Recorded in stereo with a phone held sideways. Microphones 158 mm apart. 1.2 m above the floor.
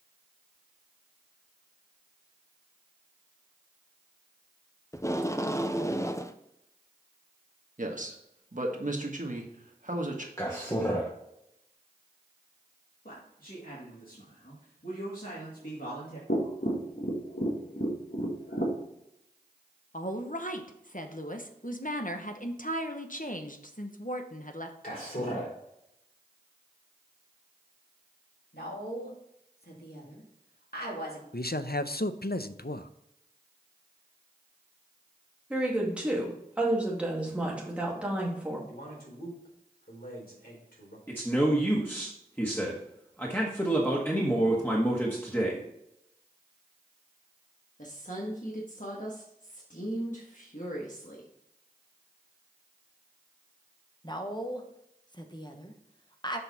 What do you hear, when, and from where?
4.9 s tape being pulled: 20° left (ahead or behind), 0.5 m
7.8 s a man speaking: 55° right (ahead or behind), 1.4 m
10.4 s a man speaking: 20° left (ahead or behind), 1.3 m
13.1 s a man speaking: 65° left (ahead or behind), 2.5 m
16.3 s tapping: 75° left (ahead or behind), 1.6 m
19.9 s a woman speaking: 55° left (ahead or behind), 0.8 m
24.8 s a man speaking: 65° left (ahead or behind), 3.5 m
28.5 s a woman speaking: 80° left, 2.5 m
31.3 s a man speaking: 80° left, 0.5 m
35.5 s a woman speaking: 10° right (ahead or behind), 2 m
38.7 s a man speaking: 80° left, 4 m
41.1 s a man speaking: 15° left (ahead or behind), 1.2 m
47.8 s a woman speaking: 55° left (ahead or behind), 1.4 m
54.0 s a woman speaking: 25° left (ahead or behind), 1.0 m